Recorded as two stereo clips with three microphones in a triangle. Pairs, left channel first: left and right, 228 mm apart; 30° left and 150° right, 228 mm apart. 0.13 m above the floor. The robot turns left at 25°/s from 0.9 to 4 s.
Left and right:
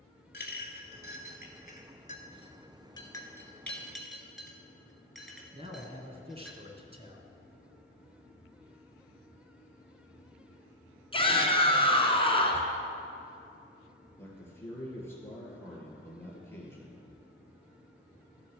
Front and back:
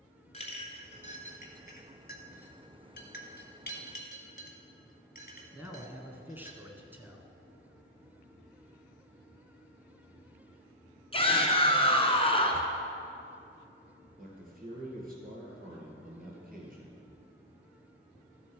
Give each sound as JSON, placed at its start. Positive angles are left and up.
{"t": 0.3, "sound": "a clink", "azimuth_deg": 80, "distance_m": 1.2}
{"t": 5.5, "sound": "a man speaking", "azimuth_deg": -80, "distance_m": 1.2}
{"t": 11.1, "sound": "a shout", "azimuth_deg": 60, "distance_m": 1.5}
{"t": 14.2, "sound": "a man speaking", "azimuth_deg": 170, "distance_m": 2.5}